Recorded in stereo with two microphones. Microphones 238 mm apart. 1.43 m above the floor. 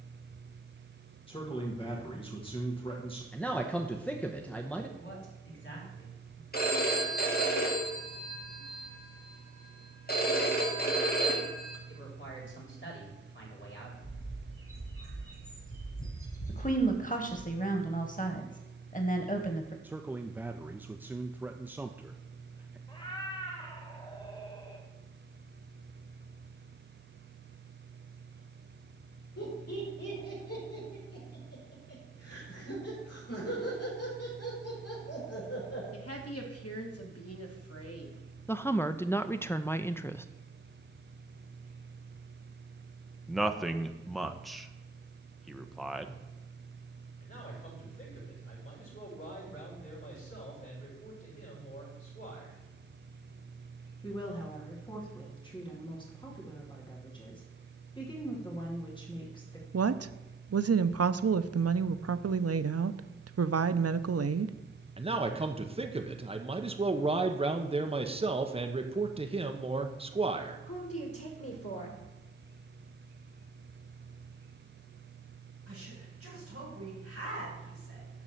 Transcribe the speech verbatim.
Circling batteries would soon threaten... And now I come to think of it, I might have... What exactly? It required some study to find a way out. The Queen looked cautiously round on all sides, and then opened the... Circling batteries would soon threaten Sumter. It had the appearance of being afraid. The Hummer did not return my interest. Nothing much, he replied. And now I come to think of it, I might as well ride round there myself and report to him or Squire. We will, however, forthwith treat our most popular of our beverages, beginning with the one which makes the... What? Was it impossible, if the money were properly laid out, to provide medical aid? And now I come to think of it, I might as well ride round there myself and report to him or Squire. Whom do you take me for? I should have just hoped we had, he said.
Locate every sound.
1.3 s a man speaking: 20° left (ahead or behind), 1.7 m
3.3 s a man speaking: 5° left (ahead or behind), 0.8 m
5.0 s a man speaking: 55° left (ahead or behind), 4 m
6.5 s a phone ringing: 40° left (ahead or behind), 1.9 m
11.9 s a man speaking: 55° left (ahead or behind), 3.5 m
14.0 s a bird: 65° left (ahead or behind), 4.5 m
16.5 s a woman speaking: 35° left (ahead or behind), 0.9 m
19.8 s a man speaking: 10° right (ahead or behind), 0.5 m
22.9 s a cat meowing: 20° left (ahead or behind), 1.8 m
29.4 s laughter: 85° left, 4 m
35.9 s a woman speaking: 80° left, 1.8 m
38.5 s a woman speaking: 10° left (ahead or behind), 0.5 m
43.3 s a man speaking: centre (ahead or behind), 0.8 m
47.2 s a man speaking: 75° left (ahead or behind), 5.5 m
54.0 s a woman speaking: 20° left (ahead or behind), 2 m
59.7 s a woman speaking: 80° right, 0.5 m
65.0 s a man speaking: 25° right (ahead or behind), 0.9 m
70.7 s a woman speaking: 70° left (ahead or behind), 1.6 m
75.7 s a woman speaking: 75° right (ahead or behind), 5.5 m